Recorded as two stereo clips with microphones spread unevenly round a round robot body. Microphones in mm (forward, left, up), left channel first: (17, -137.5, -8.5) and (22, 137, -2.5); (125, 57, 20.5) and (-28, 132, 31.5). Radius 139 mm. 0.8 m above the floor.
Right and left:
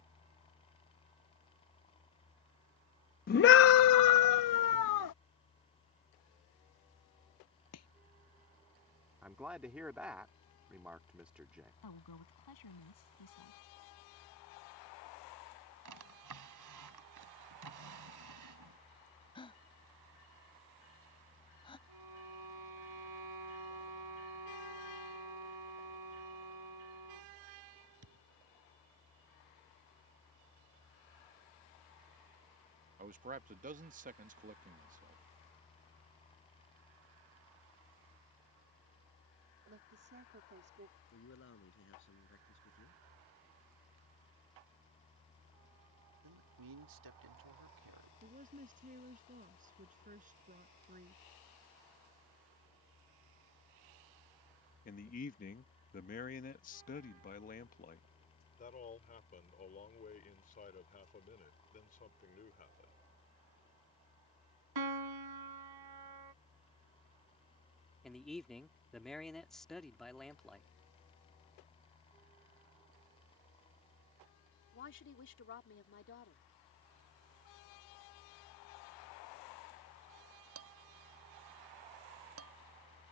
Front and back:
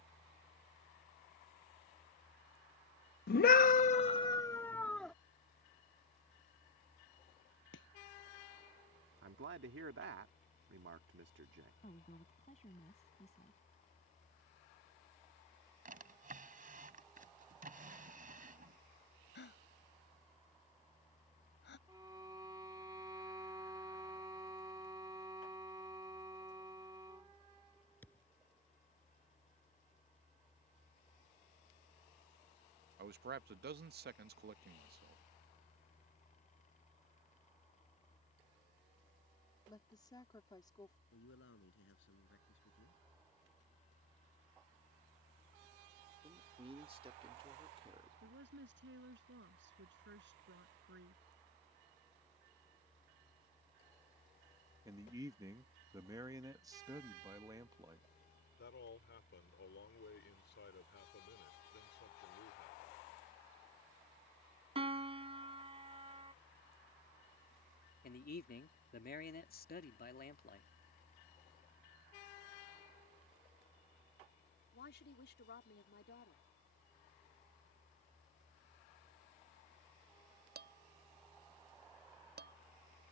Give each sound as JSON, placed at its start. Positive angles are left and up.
{"t": 3.3, "sound": "a scream", "azimuth_deg": -35}
{"t": 7.7, "sound": "chopping", "azimuth_deg": -55}
{"t": 9.2, "sound": "a man speaking", "azimuth_deg": 175}
{"t": 11.8, "sound": "a woman speaking", "azimuth_deg": -95}
{"t": 15.8, "sound": "a drawer", "azimuth_deg": 115}
{"t": 19.4, "sound": "a gasp", "azimuth_deg": -20}
{"t": 21.9, "sound": "a violin", "azimuth_deg": 85}
{"t": 28.0, "sound": "a thud", "azimuth_deg": 55}
{"t": 33.0, "sound": "a man speaking", "azimuth_deg": 150}
{"t": 39.7, "sound": "a woman speaking", "azimuth_deg": 40}
{"t": 41.1, "sound": "a man speaking", "azimuth_deg": -45}
{"t": 46.2, "sound": "a man speaking", "azimuth_deg": 95}
{"t": 48.2, "sound": "a woman speaking", "azimuth_deg": 155}
{"t": 54.9, "sound": "a man speaking", "azimuth_deg": -135}
{"t": 58.6, "sound": "a man speaking", "azimuth_deg": -30}
{"t": 64.8, "sound": "a piano", "azimuth_deg": 95}
{"t": 68.0, "sound": "a man speaking", "azimuth_deg": 0}
{"t": 74.7, "sound": "a woman speaking", "azimuth_deg": -45}
{"t": 80.5, "sound": "dishes clattering", "azimuth_deg": 135}